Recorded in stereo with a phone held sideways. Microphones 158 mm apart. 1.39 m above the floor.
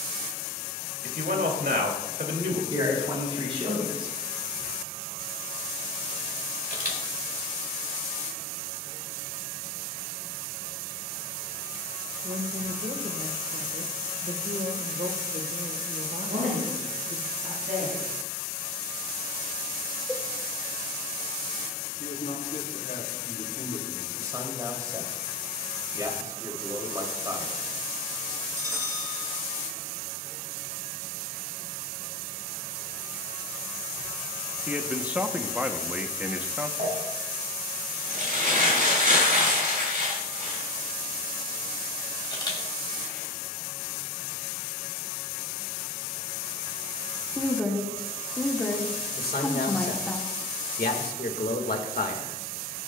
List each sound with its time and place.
1.0 s a man speaking: 75° right (ahead or behind), 2.5 m
2.7 s a man speaking: 35° right (ahead or behind), 6.5 m
6.6 s a camera shutter: 65° left (ahead or behind), 3 m
12.2 s a woman speaking: 60° right (ahead or behind), 1.3 m
16.3 s a woman speaking: 65° right (ahead or behind), 7 m
20.1 s a cowbell: centre (ahead or behind), 1.8 m
22.0 s a man speaking: 85° left, 3.5 m
24.1 s a man speaking: 25° right (ahead or behind), 3 m
28.6 s a bell: 20° right (ahead or behind), 5.5 m
34.7 s a man speaking: 10° right (ahead or behind), 0.8 m
36.8 s crumpling: 60° right (ahead or behind), 7 m
42.2 s a camera shutter: 30° left (ahead or behind), 3 m
47.4 s a woman speaking: 10° left (ahead or behind), 1.7 m
49.2 s a man speaking: 75° left (ahead or behind), 1.7 m